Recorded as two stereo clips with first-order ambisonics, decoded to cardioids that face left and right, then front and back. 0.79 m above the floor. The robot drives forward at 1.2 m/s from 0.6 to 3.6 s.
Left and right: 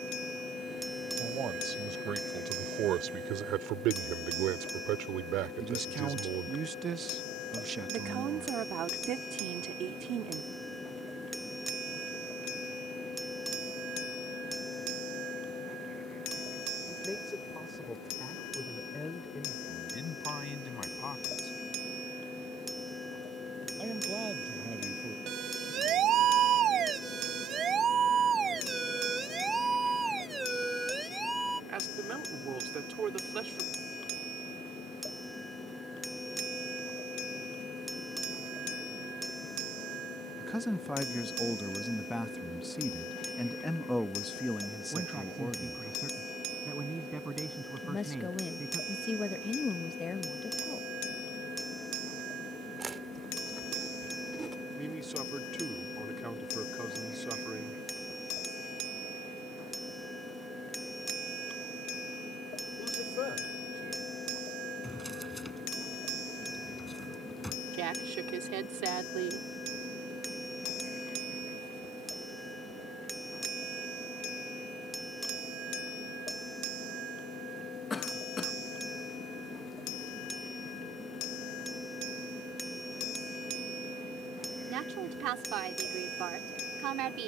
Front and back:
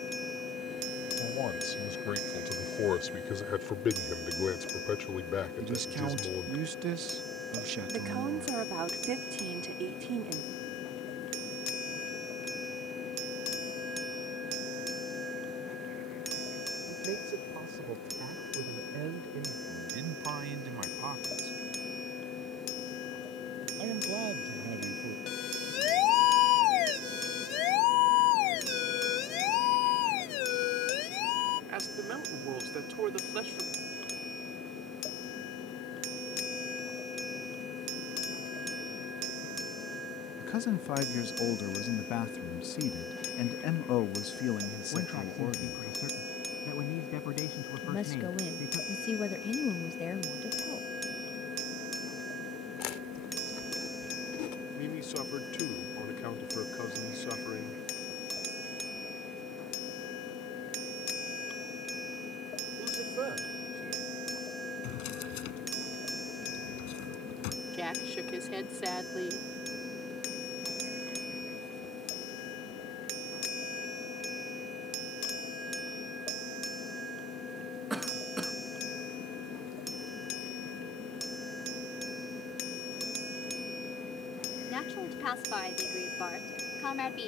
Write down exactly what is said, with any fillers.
For once, he was grateful to the forest because it had forbidden him to glance perpetually back at that dismal... Eustace of Chateau. The cones are about fifteen to eighteen inches. It makes it possible to act with an end in... Didn't pry into my pockets. I am glad to have you for... Ask the mountain wolves that tore the flesh from... Cousin five years older was in the bathroom, seated, and M O was feeling his sexual organ. Pretty certain that when these depredations were first must made, go in and see whether anyone was there and wanted help. Mimi suffered too on account of her cousin's suffering. Lucifer. Jack shook his head sadly. Natural to pass by, they agreed Bart. Comrade B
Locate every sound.
1.2 s a man speaking: 25° right; by 6.6 s 60° right
5.6 s a man speaking: 150° right
7.9 s a woman speaking: 135° right
16.9 s a man speaking: 170° left
19.7 s a man speaking: 150° left
23.8 s a man speaking: 165° right
25.3 s a siren: 40° right; by 31.6 s 5° right
31.7 s a man speaking: 150° right
40.4 s a man speaking: 5° left
44.9 s a man speaking: 10° right
47.8 s a woman speaking: 35° left
52.8 s chewing: 15° right
54.8 s a man speaking: 5° right
62.8 s a man speaking: 130° left
64.8 s a drawer: 5° left
67.7 s a woman speaking: 90° right
77.9 s a cough: 115° left
84.7 s a woman speaking: 60° right